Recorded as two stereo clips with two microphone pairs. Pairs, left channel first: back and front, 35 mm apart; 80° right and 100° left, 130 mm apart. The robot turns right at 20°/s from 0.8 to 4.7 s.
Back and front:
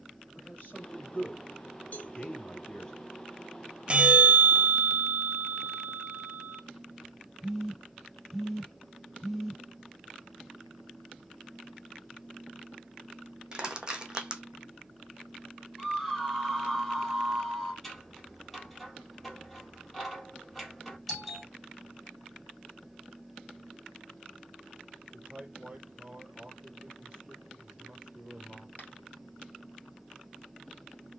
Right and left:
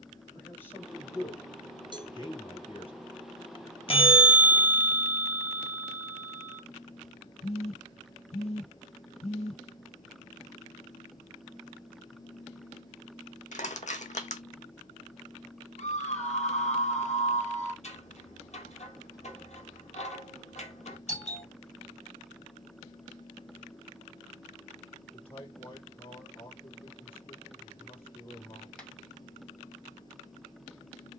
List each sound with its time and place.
0.3 s a man speaking: 155° right, 3 m; by 2.9 s 115° right, 3 m
1.9 s a cowbell: 145° left, 1.5 m; by 2.1 s 150° left, 1.5 m
3.9 s a bell: 50° right, 0.7 m; by 6.6 s 35° right, 0.7 m
7.4 s a phone buzzing: 95° right, 3 m
13.5 s crushing: 65° right, 1.0 m
15.8 s a scream: 90° right, 3 m
17.8 s scissors: 90° right, 3 m
21.1 s a doorbell: 90° right, 3 m
25.1 s a man speaking: 55° right, 2.5 m
28.8 s a finger snap: 165° right, 2 m